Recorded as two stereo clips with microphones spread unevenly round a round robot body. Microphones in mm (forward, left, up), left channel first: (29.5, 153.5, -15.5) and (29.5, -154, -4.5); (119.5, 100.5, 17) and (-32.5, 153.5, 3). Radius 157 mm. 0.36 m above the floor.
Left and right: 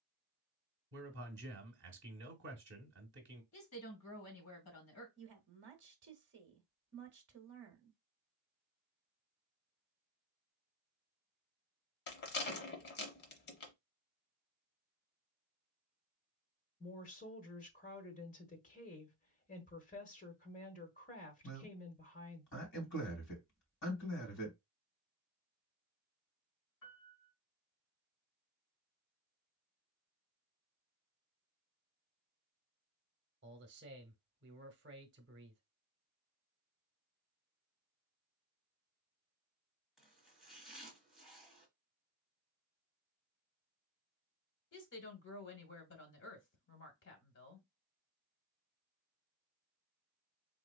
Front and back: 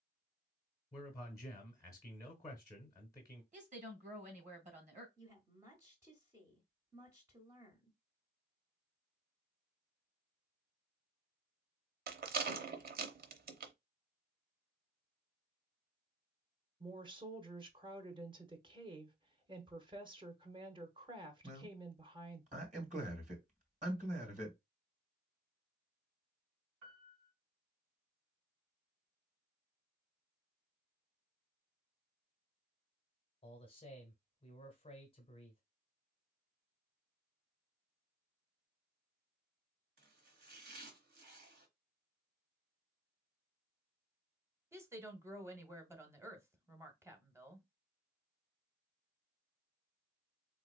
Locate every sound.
0.9 s a man speaking: 85° right, 1.2 m
3.5 s a woman speaking: 125° left, 2.5 m
5.2 s a woman speaking: 135° right, 1.1 m
12.1 s a rattle: 145° left, 0.7 m
16.8 s a woman speaking: 135° left, 1.0 m
21.4 s a man speaking: 140° left, 3 m
26.8 s a piano: 135° left, 3 m
33.4 s a man speaking: 60° right, 0.9 m
40.0 s chopping: straight behind, 1.1 m
44.7 s a woman speaking: 105° left, 1.2 m